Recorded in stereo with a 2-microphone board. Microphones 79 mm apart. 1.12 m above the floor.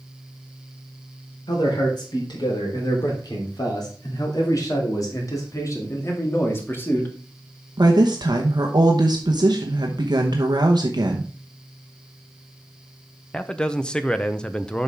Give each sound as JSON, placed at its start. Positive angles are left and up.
{"t": 1.5, "sound": "a man speaking", "side_deg": 65, "distance_m": 4.0}
{"t": 7.8, "sound": "a woman speaking", "side_deg": -60, "distance_m": 1.0}
{"t": 13.3, "sound": "a man speaking", "side_deg": 10, "distance_m": 0.5}